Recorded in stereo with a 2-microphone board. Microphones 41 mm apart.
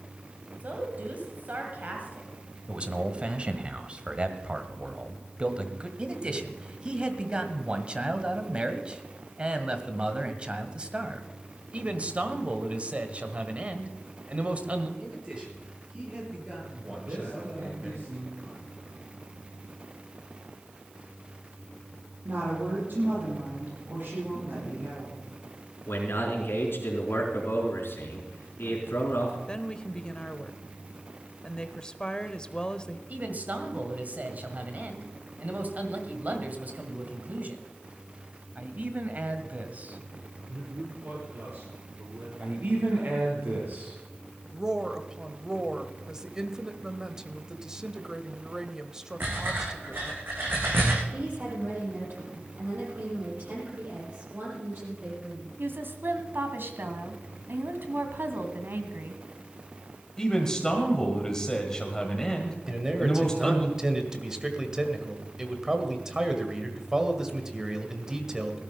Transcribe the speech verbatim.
So deuced sarcastic. It was an old-fashioned house for that part of the world, built a good... In addition, he had begotten one child out of marriage, and left the mother and child to starve. Even Stamboul, it is said, shall have an end, and the most un... In addition, he had begotten one child out of marriage. Not a word to mother, mind, or she won't let me go. When not engaged in the work of overseeing, he had thrown off... Then we can begin our work. And they perspired as well as they... Even Stamboul, it is said, shall have an end, and the most unlucky blunders must come to a conclusion. I even add this. I even add this. Roar upon roar as the infinite momentum of the disintegrating uranium struck obstacles. Bees had been ready in no time, and then the queen laid ten pretty eggs, one in each of the big room. He was a slim, foppish fellow, and he looked more puzzled than angry. Even Stamboul, it is said, shall have an end. In a narrative not un- intended to be strictly technical, it would probably tire the reader to follow this material in detail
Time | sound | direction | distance
0.6 | a woman speaking | 45° right (ahead or behind) | 2 m
2.7 | a man speaking | 30° right (ahead or behind) | 1.4 m
6.0 | a man speaking | 25° right (ahead or behind) | 1.5 m
11.7 | a man speaking | 35° right (ahead or behind) | 1.4 m
15.0 | a man speaking | 25° right (ahead or behind) | 6.5 m
16.9 | a man speaking | 75° right (ahead or behind) | 7.5 m
22.2 | a woman speaking | 55° right (ahead or behind) | 9 m
25.9 | a man speaking | 70° left (ahead or behind) | 4 m
29.5 | a woman speaking | 20° left (ahead or behind) | 0.9 m
33.1 | a man speaking | 45° right (ahead or behind) | 2.0 m
38.5 | a man speaking | 40° right (ahead or behind) | 1.4 m
40.5 | a man speaking | 65° right (ahead or behind) | 8.5 m
42.4 | a man speaking | 55° right (ahead or behind) | 6 m
44.5 | a woman speaking | 15° right (ahead or behind) | 1.0 m
49.2 | breathing | 65° right (ahead or behind) | 5 m
51.0 | a woman speaking | 60° right (ahead or behind) | 7.5 m
55.6 | a woman speaking | 65° right (ahead or behind) | 1.9 m
60.2 | a man speaking | 15° left (ahead or behind) | 1.8 m
62.7 | a man speaking | 15° right (ahead or behind) | 1.7 m